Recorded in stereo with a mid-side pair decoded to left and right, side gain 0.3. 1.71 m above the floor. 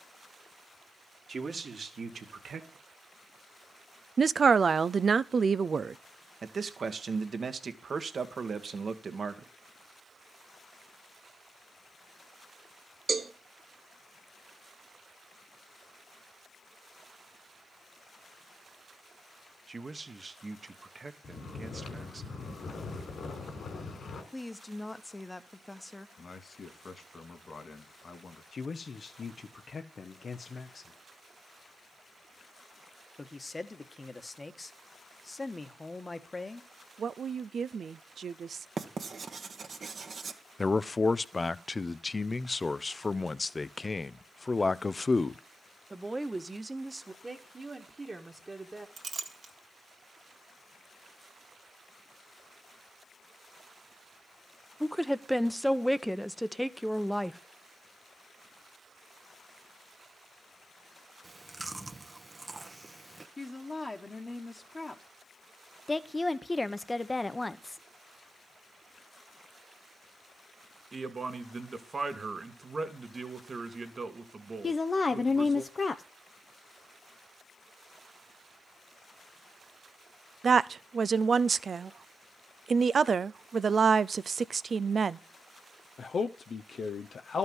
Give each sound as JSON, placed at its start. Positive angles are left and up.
{"t": 1.3, "sound": "a man speaking", "azimuth_deg": -50, "distance_m": 2.0}
{"t": 4.2, "sound": "a woman speaking", "azimuth_deg": -55, "distance_m": 0.6}
{"t": 6.4, "sound": "a man speaking", "azimuth_deg": -55, "distance_m": 1.7}
{"t": 13.1, "sound": "a cowbell", "azimuth_deg": -50, "distance_m": 2.0}
{"t": 19.7, "sound": "a man speaking", "azimuth_deg": -35, "distance_m": 1.3}
{"t": 21.2, "sound": "snoring", "azimuth_deg": 70, "distance_m": 3.5}
{"t": 24.3, "sound": "a woman speaking", "azimuth_deg": 20, "distance_m": 1.2}
{"t": 26.2, "sound": "a man speaking", "azimuth_deg": 50, "distance_m": 2.5}
{"t": 28.5, "sound": "a man speaking", "azimuth_deg": 55, "distance_m": 0.9}
{"t": 33.2, "sound": "a man speaking", "azimuth_deg": 30, "distance_m": 1.4}
{"t": 37.0, "sound": "a woman speaking", "azimuth_deg": -65, "distance_m": 0.5}
{"t": 38.8, "sound": "writing", "azimuth_deg": -55, "distance_m": 1.6}
{"t": 40.6, "sound": "a man speaking", "azimuth_deg": 35, "distance_m": 0.6}
{"t": 45.9, "sound": "a woman speaking", "azimuth_deg": -20, "distance_m": 1.5}
{"t": 47.2, "sound": "a woman speaking", "azimuth_deg": -30, "distance_m": 1.7}
{"t": 49.0, "sound": "a clink", "azimuth_deg": -55, "distance_m": 1.9}
{"t": 54.8, "sound": "a woman speaking", "azimuth_deg": 5, "distance_m": 0.9}
{"t": 61.2, "sound": "chewing", "azimuth_deg": -25, "distance_m": 1.0}
{"t": 63.4, "sound": "a woman speaking", "azimuth_deg": 35, "distance_m": 1.4}
{"t": 65.9, "sound": "a woman speaking", "azimuth_deg": 25, "distance_m": 1.0}
{"t": 70.9, "sound": "a man speaking", "azimuth_deg": -40, "distance_m": 2.5}
{"t": 74.6, "sound": "a woman speaking", "azimuth_deg": 45, "distance_m": 0.7}
{"t": 80.4, "sound": "a woman speaking", "azimuth_deg": -55, "distance_m": 0.6}
{"t": 86.0, "sound": "a man speaking", "azimuth_deg": 65, "distance_m": 0.7}